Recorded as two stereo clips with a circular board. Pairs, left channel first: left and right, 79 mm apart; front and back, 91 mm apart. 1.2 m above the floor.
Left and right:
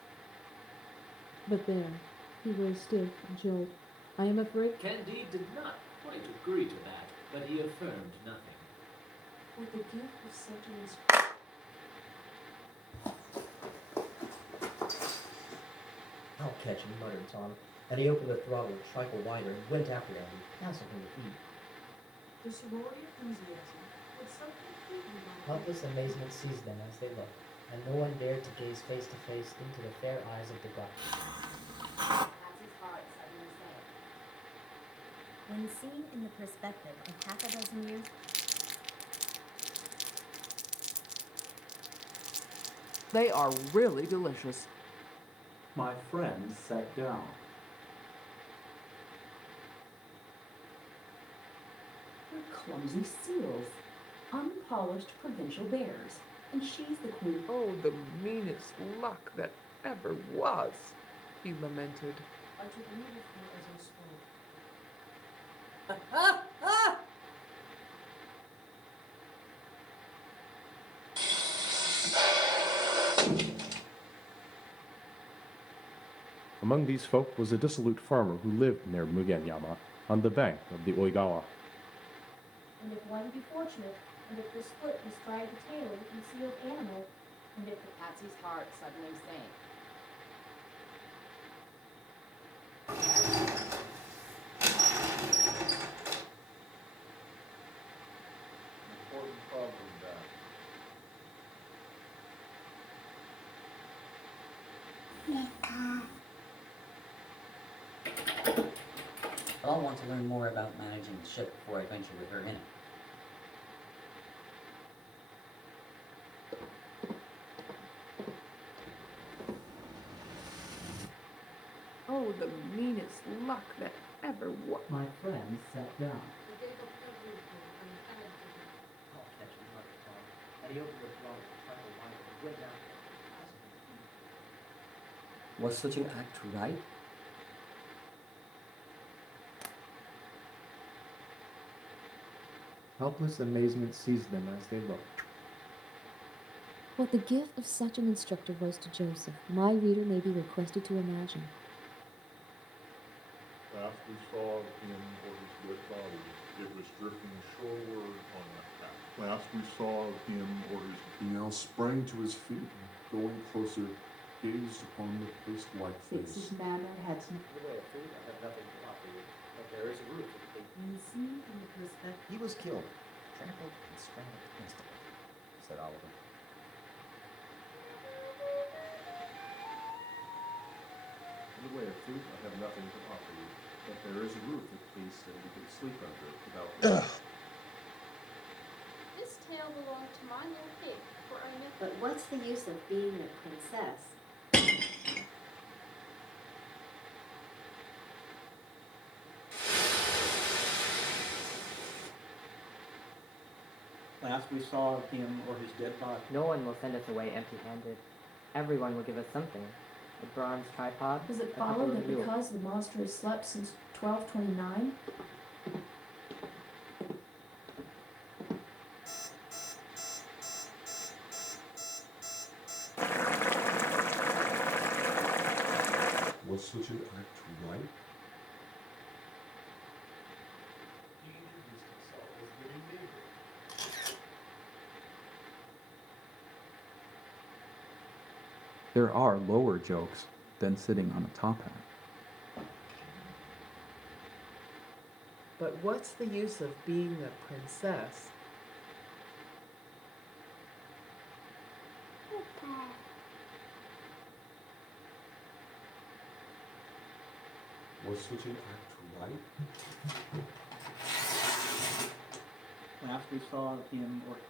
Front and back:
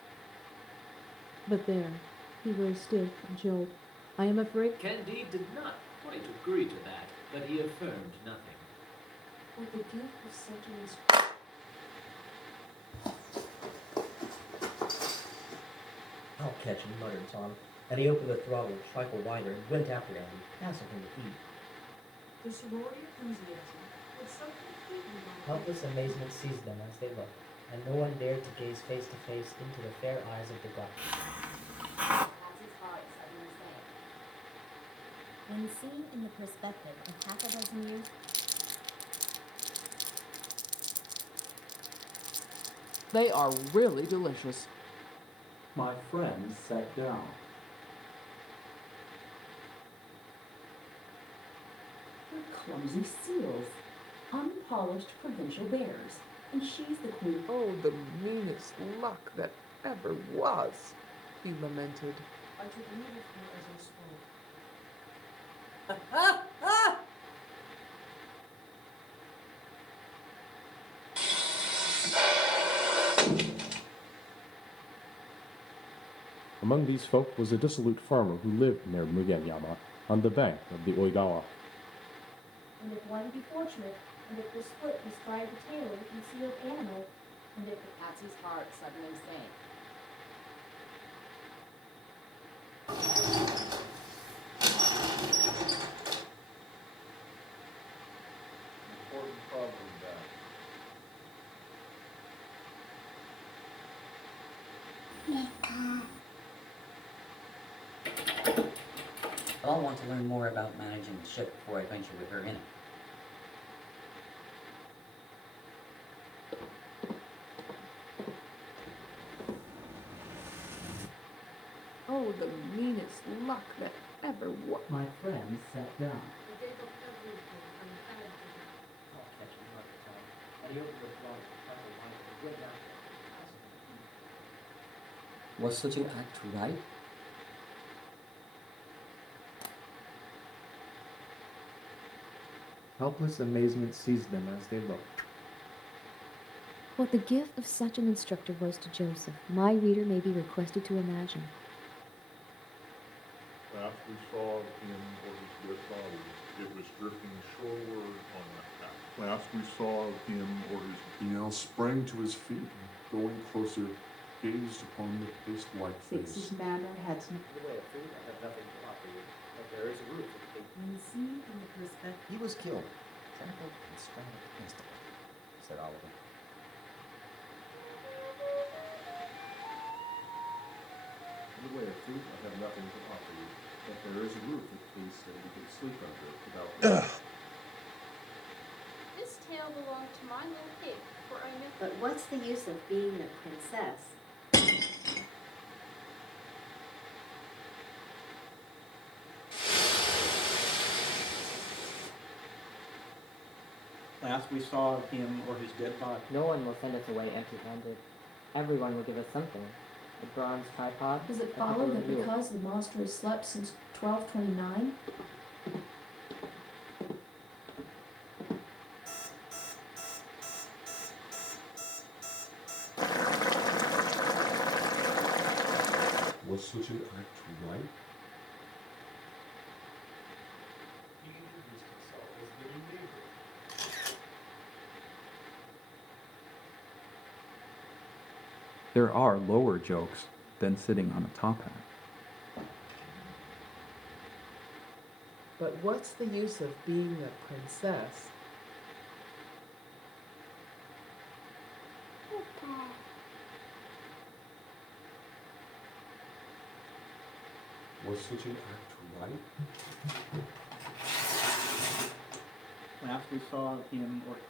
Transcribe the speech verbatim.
But there, he rose stiff and chilled. I am afraid... Candide did not quite agree to that, but he affirmed nothing. And the Duke was said to his... I'll catch him, muttered Tom, and he opened the throttle a trifle wider and went after him, passing him the key. The sorority enthusiasm was something completely wrong. Helpless amazement seized them as they looked, and no one dared to gaze face to face into the fair eyes of the god. When seen in the perspective of half a dozen years, they are really delicious. My friend sat down. They're clumsy seals, unpolished provincial bears, and she's the queen. Oh, the meanest luck that ever was, he lamented. I took leave of her as I spoke. Ah, ah! Among these folk was a dissolute farmer who lived near Mugenyama, on the bank of the Oigawa. And if one be fortunate, and if the split describe the tail of a concealed animal, and if the Patsy's heart suddenly sank. Important problem, Dad. I'll want to learn more about managing the ship before I venture with her in it. Oh, the meanest luck that ever was. My friend sat down. They gave up everything and had to. Oh, catch him, muttered Tom, and he opened the throttle to try to wind it and went down. Was such an act right? Helpless amazement seized them as they looked. What the gift of such an instructor was to Joseph, my reader may be requested to imagine. After saw him or his dead body, it was drifting shoreward on that path. Last we saw of him or his... He now sprang to his feet, and going closer, gazed upon the paste-like face. Fixes manner had some... In the way of food, I have nothing to offer you, but there is a root. When seen from the perspective... He was killed, trampled and strangled instantly, said Oliver. In the way of food, I have nothing to offer you, but there is a roof that please say you can sleep under without... This tail belonged to my little pig, for I never... But what's the use of being a princess? Last we saw of him or his dead body. No one will send us away empty-handed. Everyone will give us something. A bronze tripod. Does it follow that because the monster has slept since twelve twenty-nine? Was such an act right? He introduced himself as Billy David. There are lower jokes than sitting on a top hat. But what's the use of being a princess? Papa. Was such an act right? Last we saw him or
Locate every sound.
1.5 s a woman speaking: 90° left, 0.7 m
4.8 s a man speaking: 95° right, 4.5 m
9.6 s a woman speaking: 35° left, 7 m
11.1 s a clap: 150° right, 1.2 m
12.9 s running footsteps: 25° left, 3.5 m; by 15.6 s 35° left, 4.5 m
16.4 s a man speaking: 60° left, 5.5 m
22.4 s a woman speaking: 55° left, 6.5 m
25.5 s a man speaking: 60° left, 6.5 m
31.0 s a hiss: 105° right, 1.1 m
32.4 s a woman speaking: 25° left, 3 m
35.5 s a woman speaking: 150° right, 1.3 m
37.0 s crumpling: 165° right, 0.7 m
43.1 s a woman speaking: 30° left, 0.5 m
45.8 s a man speaking: 5° right, 2.5 m
52.3 s a woman speaking: 15° left, 5.5 m
57.5 s a woman speaking: 160° left, 0.8 m
62.6 s a woman speaking: 45° left, 7 m
65.9 s a scream: 60° right, 2 m
71.2 s a pop: 100° right, 2.5 m
76.6 s a man speaking: 5° left, 0.5 m
82.8 s a woman speaking: 45° left, 6.5 m
88.0 s a woman speaking: 10° left, 3 m
92.9 s dishes clattering: 140° right, 1.9 m
98.8 s a man speaking: 95° right, 4.5 m
105.1 s a child speaking: 35° left, 1.3 m
108.0 s typing on a keyboard: 35° left, 7.5 m
109.6 s a man speaking: 50° left, 5 m
116.5 s footsteps: 85° right, 1.7 m; by 119.6 s 55° right, 3 m
118.8 s an explosion: 115° right, 1.2 m
122.1 s a woman speaking: 25° left, 1.6 m
124.9 s a man speaking: 55° left, 6.5 m
126.5 s a woman speaking: 60° left, 5 m
129.1 s a man speaking: 10° left, 4 m
135.6 s a man speaking: 145° right, 1.5 m
139.6 s tapping: 5° left, 1.4 m
143.0 s a man speaking: 55° right, 0.9 m
145.2 s a whoosh: 45° right, 0.9 m
147.0 s a woman speaking: 75° right, 0.6 m
153.7 s a man speaking: 80° right, 5 m
159.2 s a man speaking: 60° right, 1.6 m
161.2 s a man speaking: 90° right, 3 m
166.1 s a woman speaking: 90° right, 1.8 m
167.5 s a man speaking: 65° right, 3 m
170.8 s a woman speaking: 55° left, 7 m
172.3 s a man speaking: 135° right, 1.7 m
177.7 s a flute: 20° left, 5.5 m
181.6 s a man speaking: straight ahead, 2.5 m
186.8 s a gasp: 120° left, 0.7 m
189.2 s a woman speaking: 50° left, 3 m
191.8 s a woman speaking: 95° right, 4 m
194.5 s breaking glass: 15° left, 1.5 m
199.5 s a splash: 25° left, 6.5 m
204.2 s a man speaking: 85° right, 3.5 m
206.3 s a man speaking: 20° left, 1.1 m
211.3 s a woman speaking: 35° left, 2.5 m
215.1 s footsteps: 5° left, 2.5 m; by 218.6 s 75° right, 2.5 m
219.1 s an alarm clock: 35° left, 6.5 m
223.0 s boiling: 30° left, 0.9 m
226.4 s a man speaking: 40° left, 6.5 m
231.2 s a man speaking: 25° left, 7.5 m
233.7 s a camera shutter: 50° left, 5 m
238.9 s a man speaking: 60° right, 0.7 m
242.6 s a drawer: 15° left, 3 m
245.6 s a woman speaking: 145° right, 1.2 m
252.3 s a child speaking: 45° left, 2.5 m
258.0 s a man speaking: 35° left, 7 m
259.6 s tearing paper: 50° left, 6.5 m
263.0 s a man speaking: 75° right, 2 m